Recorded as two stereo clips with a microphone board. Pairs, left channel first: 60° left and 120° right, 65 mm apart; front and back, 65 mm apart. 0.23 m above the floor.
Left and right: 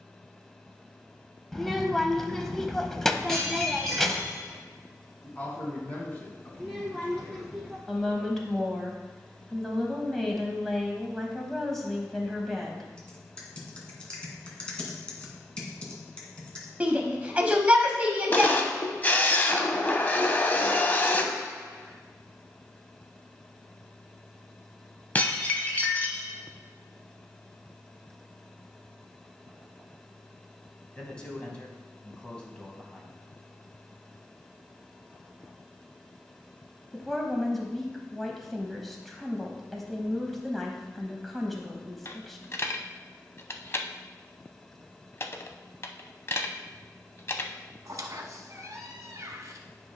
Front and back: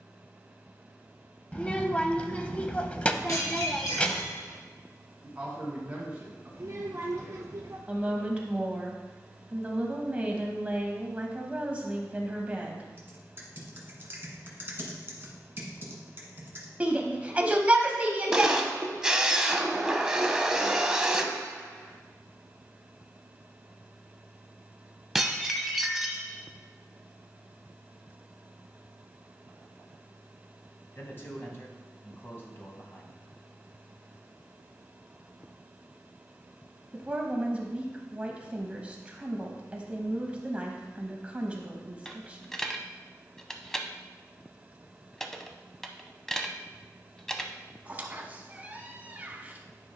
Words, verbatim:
No, one because we got to go play later. Offering membership. No, one because we got. A moment more, and the little maiden lay like a rose leaf in her bed. Leaving, and you'll never see me again. Then the two entered and closed the door behind them. The poor woman's weak white fingers trembled as they moved the knife under conjugal inspection.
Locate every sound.
1.5 s a child speaking: 15° right, 0.5 m
3.3 s dishes clattering: 25° right, 2.5 m
5.2 s a man speaking: 120° left, 2.5 m
6.5 s a child speaking: 145° left, 2.5 m
7.9 s a woman speaking: 140° left, 1.2 m
13.0 s typing on a keyboard: 130° left, 1.6 m
16.8 s a shout: 150° right, 1.1 m
18.3 s a camera shutter: 105° left, 0.6 m
25.1 s dishes clattering: 95° left, 0.8 m
30.9 s a man speaking: straight ahead, 1.3 m
36.9 s a woman speaking: 145° left, 1.0 m
42.0 s a dropped coin: 80° left, 0.6 m
47.9 s a squeak: 120° right, 0.8 m